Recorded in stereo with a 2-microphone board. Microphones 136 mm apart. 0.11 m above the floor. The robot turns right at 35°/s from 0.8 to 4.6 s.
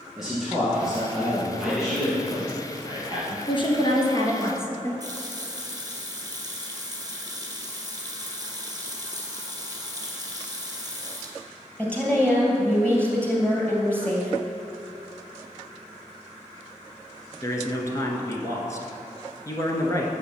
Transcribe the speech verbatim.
Funktionales Ladeholz. At ten A M we reached the timber and were safe. There is no time to be lost. You are in the right.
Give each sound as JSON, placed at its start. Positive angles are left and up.
{"t": 0.2, "sound": "a man speaking", "azimuth_deg": -5, "distance_m": 2.5}
{"t": 1.6, "sound": "a man speaking", "azimuth_deg": -5, "distance_m": 2.5}
{"t": 3.5, "sound": "a woman speaking", "azimuth_deg": 115, "distance_m": 1.5}
{"t": 5.0, "sound": "a running tap", "side_deg": -30, "distance_m": 1.6}
{"t": 11.8, "sound": "a woman speaking", "side_deg": 10, "distance_m": 2.5}
{"t": 17.4, "sound": "a man speaking", "side_deg": 25, "distance_m": 1.2}